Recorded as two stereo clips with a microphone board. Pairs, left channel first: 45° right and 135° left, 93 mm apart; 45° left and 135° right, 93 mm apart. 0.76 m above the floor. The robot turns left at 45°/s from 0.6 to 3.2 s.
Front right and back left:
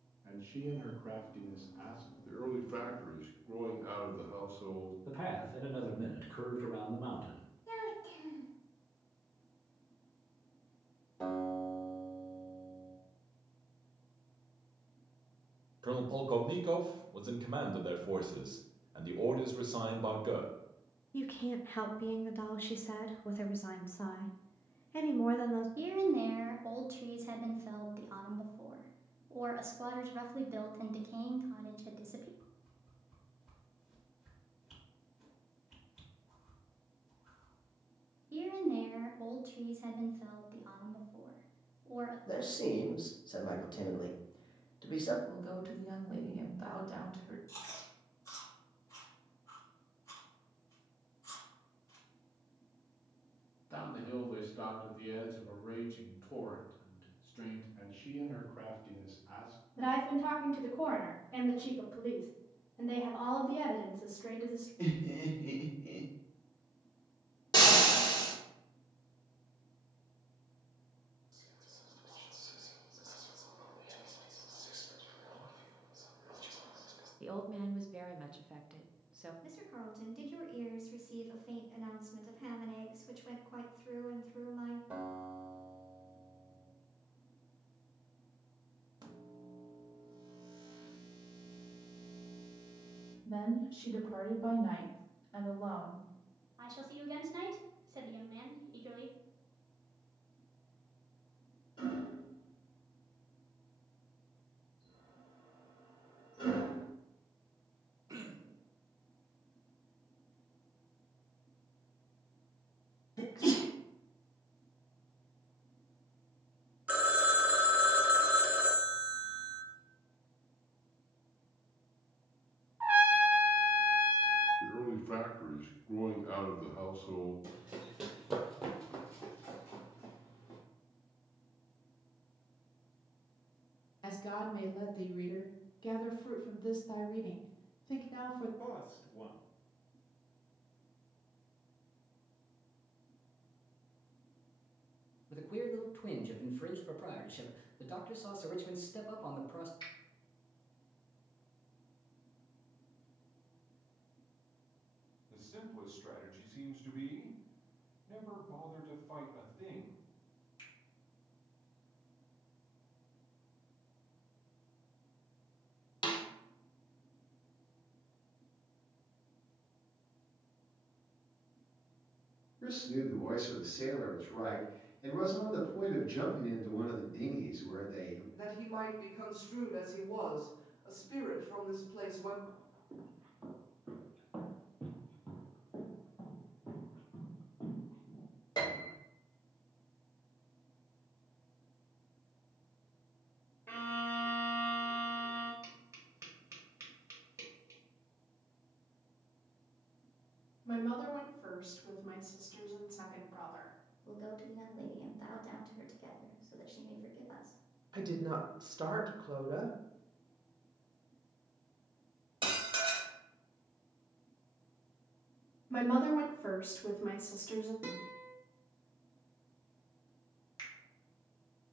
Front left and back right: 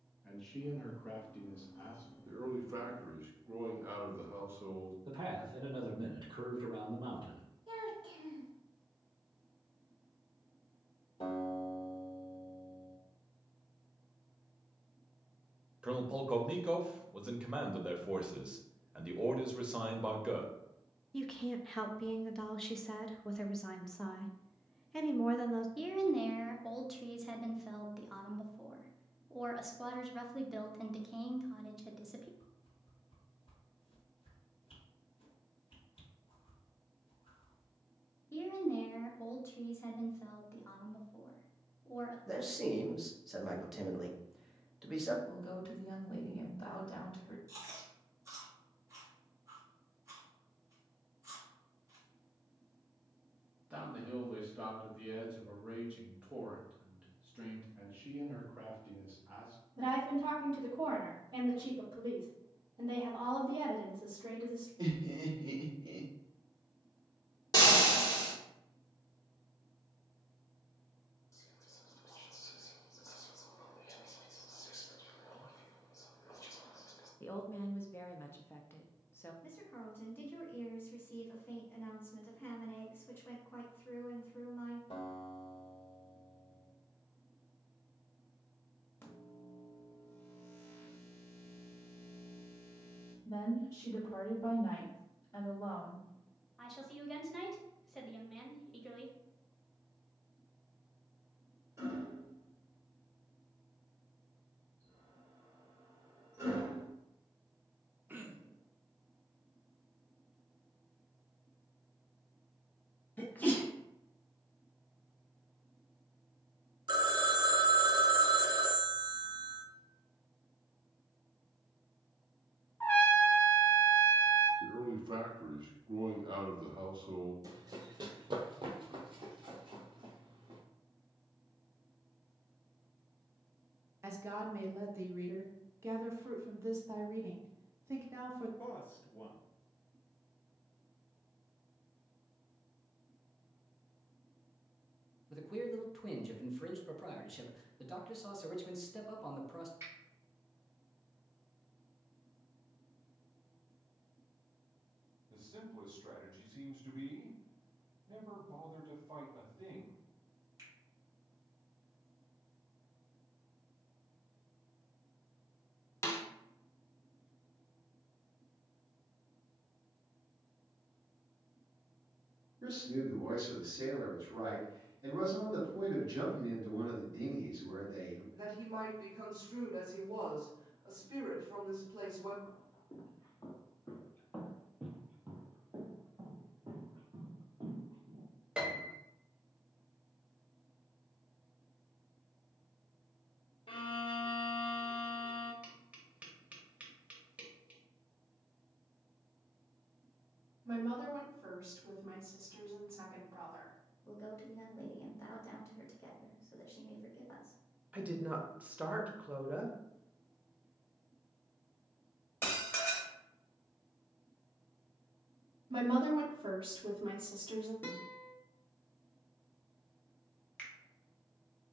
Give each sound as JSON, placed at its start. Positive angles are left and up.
{"t": 0.2, "sound": "a man speaking", "azimuth_deg": 130, "distance_m": 1.1}
{"t": 2.2, "sound": "a man speaking", "azimuth_deg": -135, "distance_m": 0.8}
{"t": 5.0, "sound": "a man speaking", "azimuth_deg": -105, "distance_m": 2.0}
{"t": 7.7, "sound": "a child speaking", "azimuth_deg": -105, "distance_m": 1.5}
{"t": 11.2, "sound": "a guitar", "azimuth_deg": 35, "distance_m": 1.1}
{"t": 15.8, "sound": "a man speaking", "azimuth_deg": 150, "distance_m": 0.7}
{"t": 21.1, "sound": "a woman speaking", "azimuth_deg": -35, "distance_m": 0.5}
{"t": 25.8, "sound": "a woman speaking", "azimuth_deg": 140, "distance_m": 0.7}
{"t": 32.4, "sound": "a whoosh", "azimuth_deg": 45, "distance_m": 1.1}
{"t": 38.3, "sound": "a woman speaking", "azimuth_deg": 90, "distance_m": 0.9}
{"t": 42.3, "sound": "a man speaking", "azimuth_deg": -50, "distance_m": 0.8}
{"t": 45.3, "sound": "a woman speaking", "azimuth_deg": 35, "distance_m": 1.5}
{"t": 47.5, "sound": "chewing", "azimuth_deg": -90, "distance_m": 1.4}
{"t": 53.7, "sound": "a man speaking", "azimuth_deg": -75, "distance_m": 1.1}
{"t": 57.8, "sound": "a man speaking", "azimuth_deg": -125, "distance_m": 1.1}
{"t": 59.8, "sound": "a woman speaking", "azimuth_deg": -105, "distance_m": 1.8}
{"t": 64.8, "sound": "laughter", "azimuth_deg": -110, "distance_m": 1.2}
{"t": 67.5, "sound": "frying", "azimuth_deg": -5, "distance_m": 1.1}
{"t": 71.3, "sound": "whispering", "azimuth_deg": 95, "distance_m": 1.0}
{"t": 77.2, "sound": "a woman speaking", "azimuth_deg": 70, "distance_m": 0.5}
{"t": 79.4, "sound": "a woman speaking", "azimuth_deg": 55, "distance_m": 1.0}
{"t": 84.9, "sound": "a guitar", "azimuth_deg": 60, "distance_m": 1.0}
{"t": 89.0, "sound": "a microwave", "azimuth_deg": 110, "distance_m": 1.0}
{"t": 93.2, "sound": "a woman speaking", "azimuth_deg": 0, "distance_m": 1.3}
{"t": 96.6, "sound": "a woman speaking", "azimuth_deg": 135, "distance_m": 1.0}
{"t": 101.8, "sound": "hammering", "azimuth_deg": -75, "distance_m": 1.8}
{"t": 108.1, "sound": "throat clearing", "azimuth_deg": 165, "distance_m": 0.5}
{"t": 113.2, "sound": "a sneeze", "azimuth_deg": -20, "distance_m": 1.1}
{"t": 116.9, "sound": "a phone ringing", "azimuth_deg": -155, "distance_m": 0.6}
{"t": 122.8, "sound": "a trumpet", "azimuth_deg": 85, "distance_m": 0.6}
{"t": 124.6, "sound": "a man speaking", "azimuth_deg": -115, "distance_m": 1.0}
{"t": 127.4, "sound": "running footsteps", "azimuth_deg": -165, "distance_m": 1.0}
{"t": 134.0, "sound": "a woman speaking", "azimuth_deg": -80, "distance_m": 0.9}
{"t": 138.6, "sound": "a man speaking", "azimuth_deg": 0, "distance_m": 0.7}
{"t": 145.3, "sound": "a man speaking", "azimuth_deg": -45, "distance_m": 0.8}
{"t": 149.8, "sound": "a finger snap", "azimuth_deg": -75, "distance_m": 2.0}
{"t": 155.3, "sound": "a man speaking", "azimuth_deg": -135, "distance_m": 1.4}
{"t": 160.6, "sound": "a finger snap", "azimuth_deg": -80, "distance_m": 2.0}
{"t": 166.0, "sound": "a snare drum", "azimuth_deg": -15, "distance_m": 0.6}
{"t": 172.6, "sound": "a man speaking", "azimuth_deg": -75, "distance_m": 2.0}
{"t": 178.3, "sound": "a woman speaking", "azimuth_deg": -85, "distance_m": 2.0}
{"t": 182.5, "sound": "footsteps", "azimuth_deg": 70, "distance_m": 1.3}
{"t": 188.6, "sound": "a piano", "azimuth_deg": -60, "distance_m": 0.9}
{"t": 193.7, "sound": "a violin", "azimuth_deg": 20, "distance_m": 0.6}
{"t": 195.6, "sound": "tapping", "azimuth_deg": 160, "distance_m": 1.0}
{"t": 200.7, "sound": "a woman speaking", "azimuth_deg": -80, "distance_m": 2.0}
{"t": 204.1, "sound": "a woman speaking", "azimuth_deg": -10, "distance_m": 1.3}
{"t": 207.9, "sound": "a woman speaking", "azimuth_deg": 155, "distance_m": 0.7}
{"t": 212.4, "sound": "dishes clattering", "azimuth_deg": 110, "distance_m": 0.9}
{"t": 215.7, "sound": "a woman speaking", "azimuth_deg": -115, "distance_m": 1.1}
{"t": 217.8, "sound": "a guitar", "azimuth_deg": 95, "distance_m": 0.9}
{"t": 220.6, "sound": "a finger snap", "azimuth_deg": -25, "distance_m": 1.2}